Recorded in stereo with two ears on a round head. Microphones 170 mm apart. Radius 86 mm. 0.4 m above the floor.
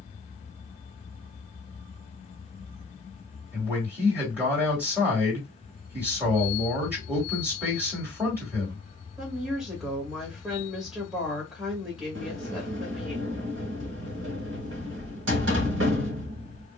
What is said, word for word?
And when he had gone outside, he saw a large open space in front of him. Some years ago, my friend Mister Barr kindly gave me a set of the piano.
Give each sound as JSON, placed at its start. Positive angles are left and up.
{"t": 3.5, "sound": "a man speaking", "side_deg": -10, "distance_m": 2.0}
{"t": 9.2, "sound": "a woman speaking", "side_deg": -5, "distance_m": 1.4}
{"t": 12.2, "sound": "a sliding door", "side_deg": -70, "distance_m": 1.1}